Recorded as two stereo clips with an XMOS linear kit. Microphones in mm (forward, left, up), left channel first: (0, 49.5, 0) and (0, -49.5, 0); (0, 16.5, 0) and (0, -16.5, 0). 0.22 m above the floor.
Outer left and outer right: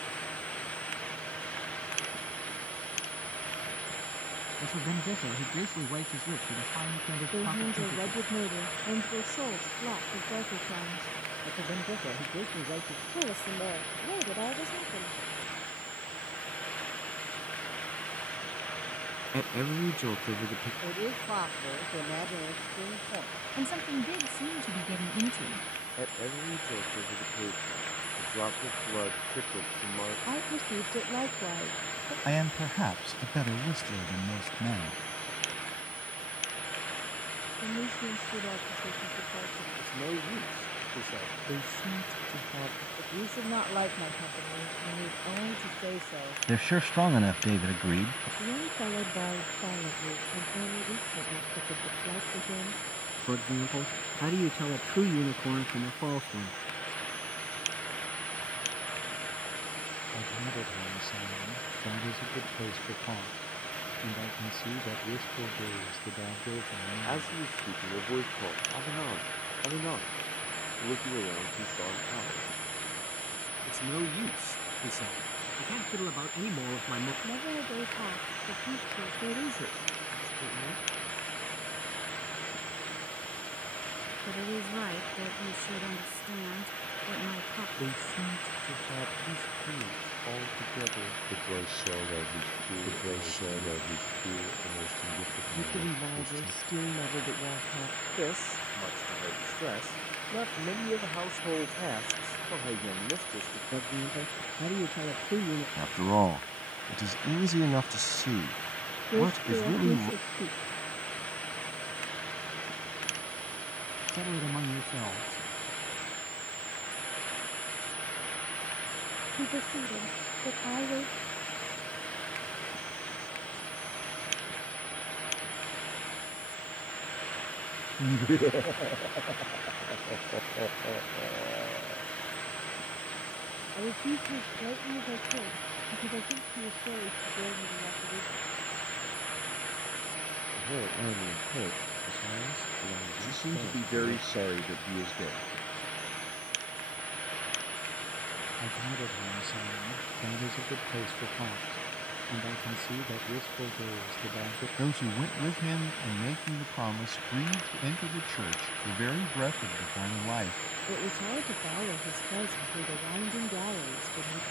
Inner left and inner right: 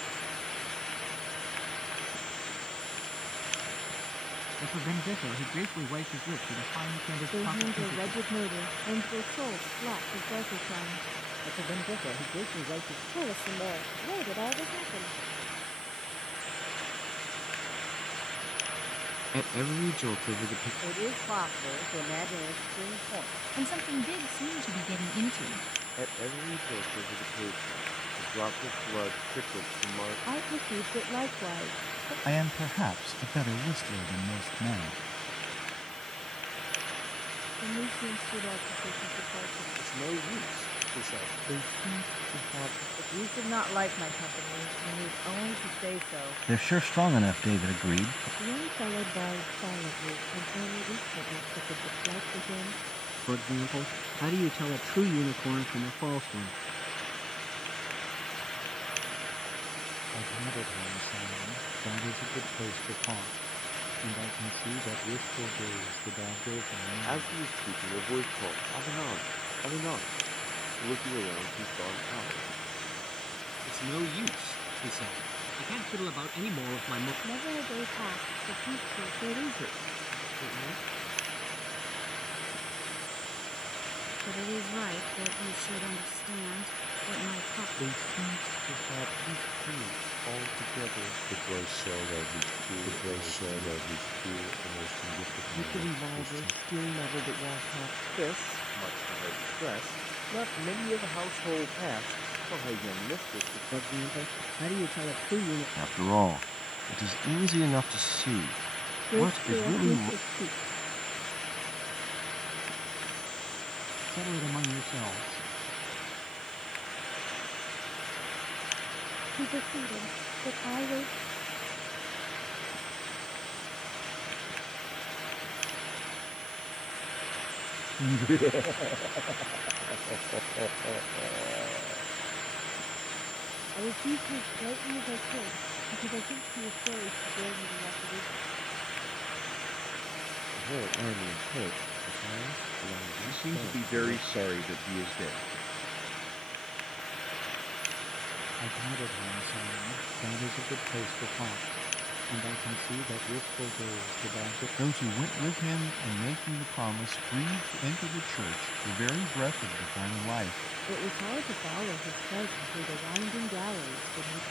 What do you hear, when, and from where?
4.6 s a man speaking: 45° right (ahead or behind)
7.3 s a woman speaking: 40° right (ahead or behind)
11.4 s a man speaking: 70° right (ahead or behind)
13.1 s a woman speaking: 75° left (ahead or behind)
19.3 s a man speaking: 20° right (ahead or behind)
20.8 s a man speaking: 50° right (ahead or behind)
23.6 s a woman speaking: 25° right (ahead or behind)
26.0 s a man speaking: 35° left (ahead or behind)
30.3 s a woman speaking: 50° right (ahead or behind)
32.2 s a man speaking: 5° left (ahead or behind)
37.6 s a woman speaking: 25° left (ahead or behind)
39.8 s a man speaking: 20° right (ahead or behind)
41.5 s a man speaking: 65° right (ahead or behind)
43.0 s a woman speaking: 80° right
46.5 s a man speaking: 10° right (ahead or behind)
48.4 s a woman speaking: 10° left (ahead or behind)
53.3 s a man speaking: 20° right (ahead or behind)
60.1 s a man speaking: 60° left (ahead or behind)
67.1 s a man speaking: 35° left (ahead or behind)
73.7 s a man speaking: 30° right (ahead or behind)
77.2 s a woman speaking: 55° right (ahead or behind)
79.2 s a woman speaking: 70° left (ahead or behind)
84.3 s a woman speaking: 20° right (ahead or behind)
87.8 s a man speaking: 25° left (ahead or behind)
91.3 s a man speaking: 10° right (ahead or behind)
92.8 s a man speaking: 10° right (ahead or behind)
95.5 s a woman speaking: 50° left (ahead or behind)
98.2 s a man speaking: 25° right (ahead or behind)
103.7 s a man speaking: 65° right (ahead or behind)
105.8 s a man speaking: 35° right (ahead or behind)
109.1 s a woman speaking: 30° right (ahead or behind)
114.1 s a man speaking: 25° right (ahead or behind)
119.4 s a woman speaking: 35° right (ahead or behind)
128.0 s laughter: 30° left (ahead or behind)
133.7 s a woman speaking: 50° right (ahead or behind)
140.6 s a man speaking: 70° right (ahead or behind)
143.2 s a man speaking: 40° right (ahead or behind)
148.6 s a man speaking: 60° right (ahead or behind)
154.8 s a man speaking: centre (ahead or behind)
160.9 s a woman speaking: 65° right (ahead or behind)